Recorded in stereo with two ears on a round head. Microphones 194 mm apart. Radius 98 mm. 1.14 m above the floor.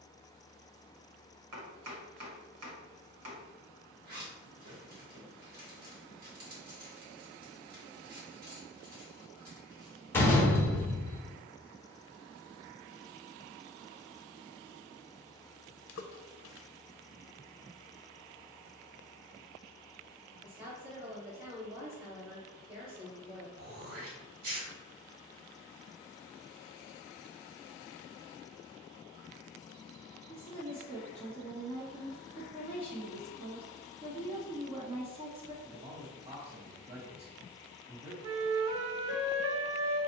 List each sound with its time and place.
1.5 s chopping: 75° right (ahead or behind), 1.3 m
4.0 s a zipper: 45° right (ahead or behind), 1.6 m
10.1 s a door slam: 10° left (ahead or behind), 1.1 m
15.9 s a splash: 60° left (ahead or behind), 0.5 m
20.4 s a woman speaking: 45° right (ahead or behind), 1.9 m
23.6 s throat clearing: 75° right (ahead or behind), 1.5 m
30.3 s a woman speaking: 25° right (ahead or behind), 1.0 m
35.6 s a man speaking: 25° right (ahead or behind), 1.2 m
38.2 s a flute: 25° right (ahead or behind), 0.8 m